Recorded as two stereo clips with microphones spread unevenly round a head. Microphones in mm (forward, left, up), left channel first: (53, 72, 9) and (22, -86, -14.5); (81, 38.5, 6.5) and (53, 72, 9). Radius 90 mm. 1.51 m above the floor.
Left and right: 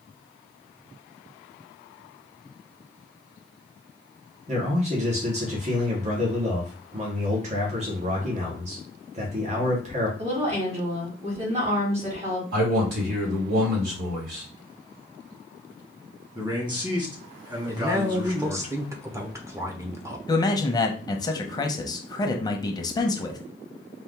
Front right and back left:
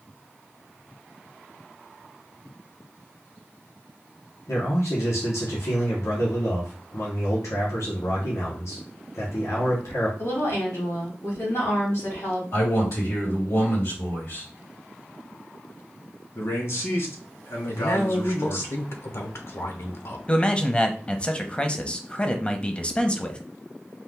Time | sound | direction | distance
4.5 | a man speaking | 55° right | 1.4 m
10.2 | a woman speaking | 50° right | 3 m
12.5 | a man speaking | 75° right | 3 m
16.4 | a man speaking | 35° right | 2 m
17.7 | a man speaking | 25° right | 1.1 m
20.3 | a man speaking | 15° left | 0.9 m